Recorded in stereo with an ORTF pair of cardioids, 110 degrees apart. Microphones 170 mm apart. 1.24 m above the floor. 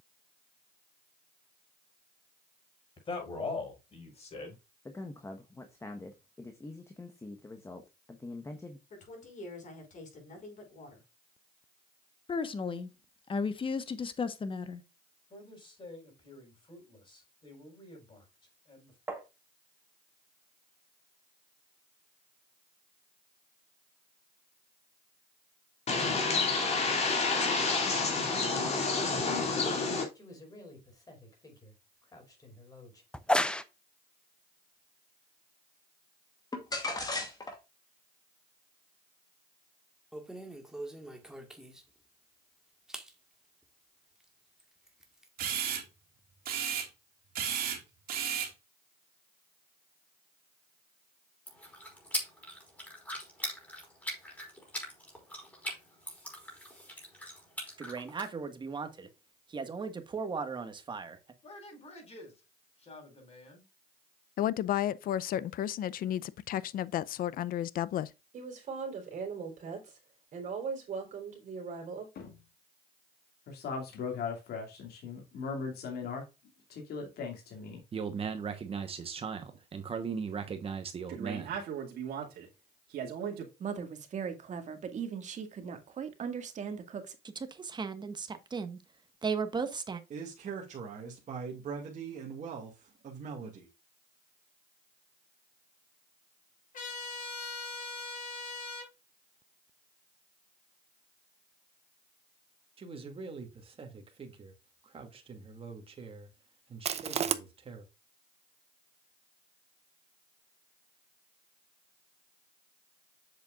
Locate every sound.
3.0 s a man speaking: 30° left, 6.5 m; by 4.6 s 40° left, 5.5 m
4.8 s a man speaking: 15° left, 1.1 m
8.9 s a woman speaking: 45° left, 5 m
12.3 s a woman speaking: 30° left, 1.2 m
15.3 s a man speaking: 30° left, 6 m
19.1 s tapping: 10° right, 1.9 m
25.9 s a bird: 40° left, 2.5 m
30.1 s a man speaking: 20° left, 5 m
33.1 s a crack: 5° left, 0.6 m
36.5 s crumpling: 20° left, 2.5 m
40.1 s keys jangling: 5° right, 1.7 m
45.4 s a camera shutter: 60° right, 3 m
51.5 s chewing: 10° left, 4.5 m
57.8 s a man speaking: 25° right, 1.6 m
61.4 s a man speaking: 35° left, 5.5 m
64.4 s a woman speaking: 55° left, 0.6 m
68.3 s a woman speaking: 50° right, 4 m
72.2 s a cupboard door: 65° left, 1.8 m
73.5 s a man speaking: 65° left, 2.5 m
77.9 s a man speaking: 35° right, 1.1 m
81.1 s a man speaking: 65° right, 2 m
83.6 s a woman speaking: 45° right, 1.9 m
87.2 s a woman speaking: 25° right, 1.4 m
90.1 s a man speaking: 45° right, 2 m
96.7 s a trumpet: 50° left, 4.5 m
102.8 s a man speaking: 35° right, 2.5 m
106.8 s crushing: 40° right, 0.7 m